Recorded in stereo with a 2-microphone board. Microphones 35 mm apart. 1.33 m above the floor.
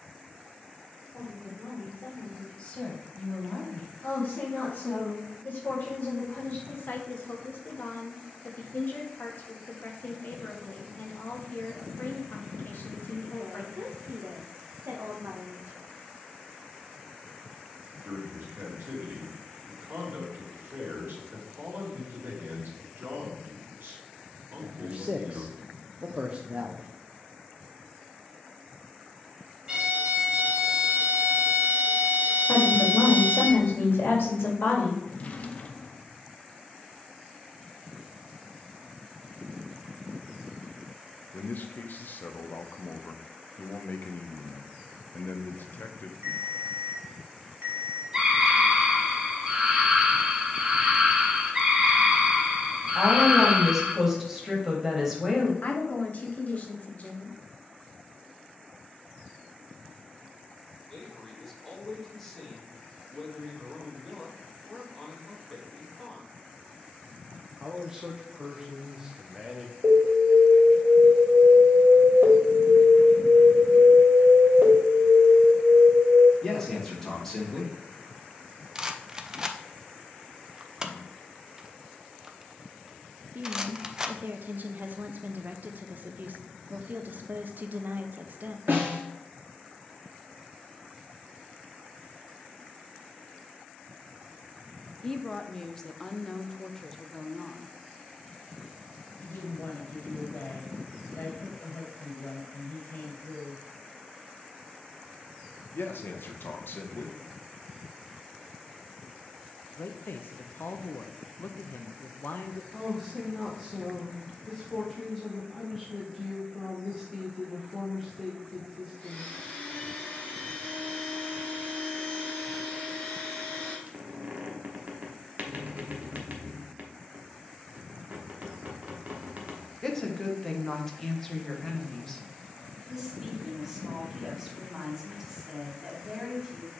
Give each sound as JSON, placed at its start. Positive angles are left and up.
{"t": 1.1, "sound": "a woman speaking", "side_deg": 80, "distance_m": 1.7}
{"t": 2.6, "sound": "a woman speaking", "side_deg": 35, "distance_m": 1.6}
{"t": 4.0, "sound": "a woman speaking", "side_deg": 50, "distance_m": 2.5}
{"t": 6.7, "sound": "a woman speaking", "side_deg": 55, "distance_m": 1.5}
{"t": 13.4, "sound": "a woman speaking", "side_deg": -85, "distance_m": 1.2}
{"t": 18.0, "sound": "a man speaking", "side_deg": -85, "distance_m": 2.5}
{"t": 24.6, "sound": "a man speaking", "side_deg": -35, "distance_m": 0.5}
{"t": 29.7, "sound": "a violin", "side_deg": -25, "distance_m": 1.7}
{"t": 32.5, "sound": "a woman speaking", "side_deg": 80, "distance_m": 2.5}
{"t": 35.1, "sound": "a drawer", "side_deg": 40, "distance_m": 0.6}
{"t": 41.3, "sound": "a man speaking", "side_deg": 55, "distance_m": 0.7}
{"t": 46.2, "sound": "a ringtone", "side_deg": -70, "distance_m": 2.0}
{"t": 48.1, "sound": "a scream", "side_deg": -20, "distance_m": 2.0}
{"t": 53.0, "sound": "a woman speaking", "side_deg": -10, "distance_m": 2.5}
{"t": 55.6, "sound": "a woman speaking", "side_deg": 45, "distance_m": 1.3}
{"t": 60.9, "sound": "a man speaking", "side_deg": 5, "distance_m": 1.8}
{"t": 67.6, "sound": "a man speaking", "side_deg": -20, "distance_m": 0.8}
{"t": 69.8, "sound": "an alarm", "side_deg": -75, "distance_m": 2.0}
{"t": 76.4, "sound": "a man speaking", "side_deg": 15, "distance_m": 2.5}
{"t": 78.8, "sound": "a rattle", "side_deg": -20, "distance_m": 0.6}
{"t": 83.3, "sound": "a woman speaking", "side_deg": -55, "distance_m": 0.6}
{"t": 88.7, "sound": "a snare drum", "side_deg": -75, "distance_m": 2.0}
{"t": 95.0, "sound": "a woman speaking", "side_deg": 15, "distance_m": 0.6}
{"t": 99.2, "sound": "a woman speaking", "side_deg": 75, "distance_m": 3.0}
{"t": 105.7, "sound": "a man speaking", "side_deg": 75, "distance_m": 0.9}
{"t": 109.8, "sound": "a man speaking", "side_deg": 70, "distance_m": 0.6}
{"t": 112.7, "sound": "a woman speaking", "side_deg": 10, "distance_m": 1.1}
{"t": 119.0, "sound": "a blender", "side_deg": 40, "distance_m": 3.0}
{"t": 123.9, "sound": "a squeak", "side_deg": -50, "distance_m": 1.2}
{"t": 129.8, "sound": "a woman speaking", "side_deg": 10, "distance_m": 1.1}
{"t": 132.9, "sound": "a woman speaking", "side_deg": -5, "distance_m": 2.5}